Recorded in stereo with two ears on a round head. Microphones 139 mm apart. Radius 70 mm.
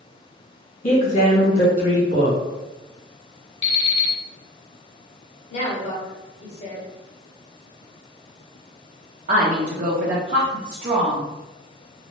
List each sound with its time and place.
0.8 s a woman speaking: 50° left (ahead or behind), 1.4 m
3.6 s an alarm clock: 75° left (ahead or behind), 1.2 m
5.5 s a woman speaking: 45° left (ahead or behind), 1.1 m
9.3 s a woman speaking: 45° right (ahead or behind), 0.6 m